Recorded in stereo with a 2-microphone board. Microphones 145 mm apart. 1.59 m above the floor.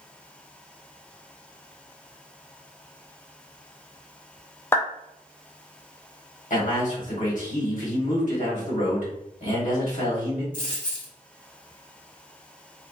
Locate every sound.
4.7 s a clap: 20° left (ahead or behind), 0.5 m
6.5 s a man speaking: 60° left (ahead or behind), 1.4 m
10.5 s a dropped coin: 10° left (ahead or behind), 1.1 m